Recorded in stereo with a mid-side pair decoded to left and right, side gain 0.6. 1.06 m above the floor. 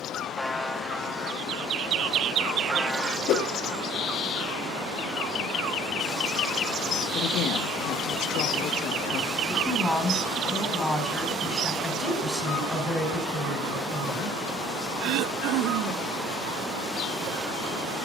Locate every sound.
0.4 s a buzzer: 5° left, 1.3 m
3.3 s a whoosh: 60° left, 0.9 m
7.2 s a woman speaking: 65° left, 1.1 m
9.5 s a woman speaking: 10° left, 5.5 m
11.8 s a woman speaking: 5° left, 5.5 m
15.0 s throat clearing: 65° right, 0.6 m